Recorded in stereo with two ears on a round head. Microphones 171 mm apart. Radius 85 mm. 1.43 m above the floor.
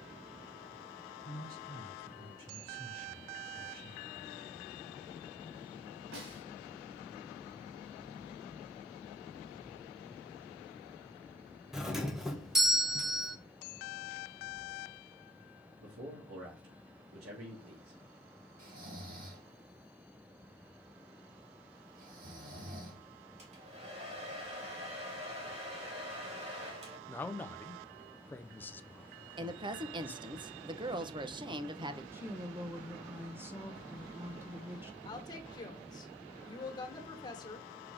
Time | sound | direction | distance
1.2 | a man speaking | 80° right | 4.5 m
6.1 | a snare drum | 70° right (ahead or behind) | 3 m
11.7 | a doorbell | centre (ahead or behind) | 1.1 m
15.8 | a man speaking | 90° right | 3 m
18.6 | snoring | 45° right (ahead or behind) | 2.5 m
23.4 | a hair dryer | 35° right (ahead or behind) | 3 m
27.1 | a man speaking | 10° left (ahead or behind) | 0.6 m
29.4 | a woman speaking | 25° right (ahead or behind) | 0.7 m
32.1 | a woman speaking | 10° right (ahead or behind) | 1.4 m
35.0 | a woman speaking | 20° left (ahead or behind) | 1.6 m